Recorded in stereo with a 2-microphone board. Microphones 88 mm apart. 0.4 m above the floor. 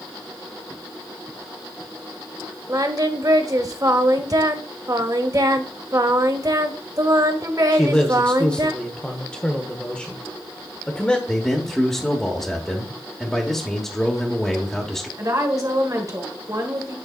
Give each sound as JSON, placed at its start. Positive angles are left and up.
{"t": 2.7, "sound": "singing", "side_deg": -40, "distance_m": 0.8}
{"t": 7.7, "sound": "a man speaking", "side_deg": 10, "distance_m": 0.9}
{"t": 11.3, "sound": "a man speaking", "side_deg": 5, "distance_m": 1.1}
{"t": 15.2, "sound": "a woman speaking", "side_deg": -40, "distance_m": 1.7}